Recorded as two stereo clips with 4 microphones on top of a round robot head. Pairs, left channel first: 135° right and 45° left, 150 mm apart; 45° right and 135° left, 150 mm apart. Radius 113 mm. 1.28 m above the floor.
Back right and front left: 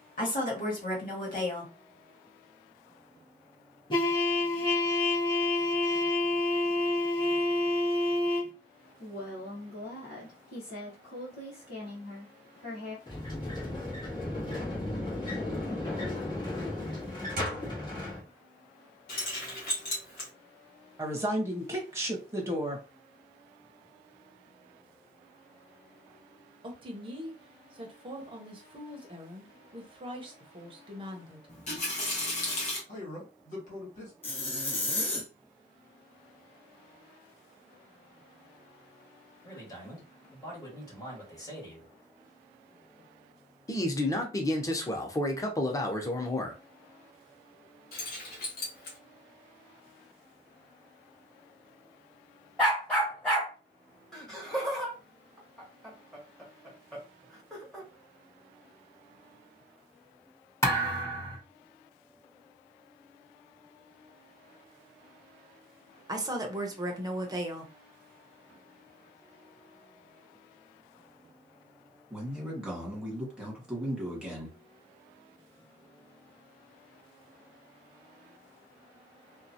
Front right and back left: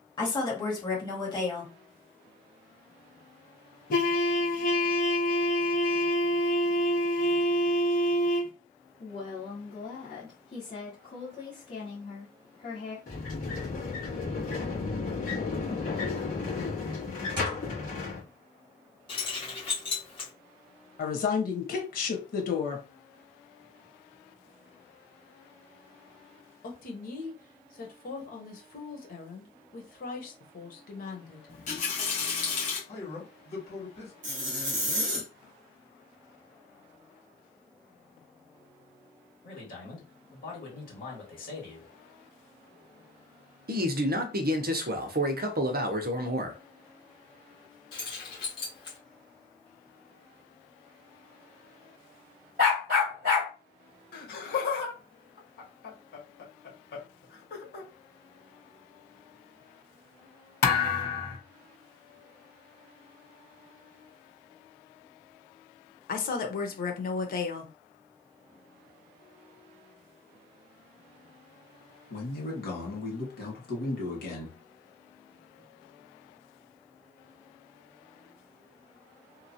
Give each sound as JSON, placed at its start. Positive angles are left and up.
{"t": 0.2, "sound": "a woman speaking", "azimuth_deg": -105, "distance_m": 1.5}
{"t": 3.9, "sound": "a trumpet", "azimuth_deg": -75, "distance_m": 1.0}
{"t": 9.0, "sound": "a woman speaking", "azimuth_deg": -105, "distance_m": 1.0}
{"t": 13.1, "sound": "a sliding door", "azimuth_deg": -75, "distance_m": 1.4}
{"t": 17.4, "sound": "a thud", "azimuth_deg": 75, "distance_m": 0.9}
{"t": 19.1, "sound": "keys jangling", "azimuth_deg": -105, "distance_m": 1.3}
{"t": 21.0, "sound": "a woman speaking", "azimuth_deg": -30, "distance_m": 1.1}
{"t": 26.6, "sound": "a woman speaking", "azimuth_deg": -15, "distance_m": 0.9}
{"t": 31.5, "sound": "a running tap", "azimuth_deg": -90, "distance_m": 1.1}
{"t": 32.9, "sound": "a man speaking", "azimuth_deg": -95, "distance_m": 1.8}
{"t": 34.2, "sound": "a zipper", "azimuth_deg": 170, "distance_m": 1.1}
{"t": 39.4, "sound": "a man speaking", "azimuth_deg": -70, "distance_m": 1.7}
{"t": 43.7, "sound": "a man speaking", "azimuth_deg": 155, "distance_m": 0.6}
{"t": 47.9, "sound": "keys jangling", "azimuth_deg": -105, "distance_m": 1.2}
{"t": 52.6, "sound": "a dog barking", "azimuth_deg": 145, "distance_m": 1.2}
{"t": 54.1, "sound": "laughter", "azimuth_deg": -50, "distance_m": 1.5}
{"t": 60.6, "sound": "a thud", "azimuth_deg": -65, "distance_m": 1.9}
{"t": 66.1, "sound": "a woman speaking", "azimuth_deg": -20, "distance_m": 0.9}
{"t": 72.1, "sound": "a man speaking", "azimuth_deg": -40, "distance_m": 1.6}